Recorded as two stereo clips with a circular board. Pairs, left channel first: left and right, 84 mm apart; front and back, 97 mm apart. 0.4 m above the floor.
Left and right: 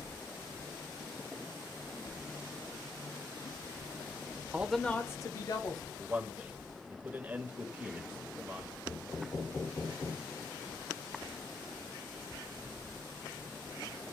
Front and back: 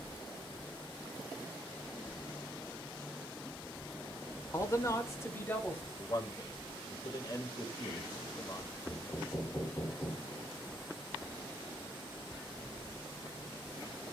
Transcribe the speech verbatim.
All the knots to be double. One thing. Put an end to appearance to the knot.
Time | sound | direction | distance
4.5 | a man speaking | 30° right | 0.9 m
6.0 | a man speaking | 25° right | 1.4 m
8.8 | knocking | 60° left | 3.5 m